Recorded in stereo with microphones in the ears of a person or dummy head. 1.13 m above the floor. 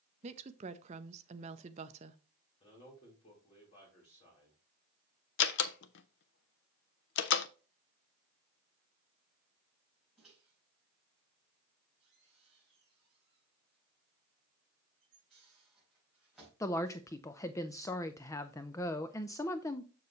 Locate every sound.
0.2 s a woman speaking: 30° right (ahead or behind), 0.5 m
2.6 s a man speaking: 30° left (ahead or behind), 4 m
5.4 s a door slam: 60° left (ahead or behind), 0.5 m
10.2 s a microwave: 5° right (ahead or behind), 4.5 m
16.6 s a woman speaking: 15° left (ahead or behind), 0.5 m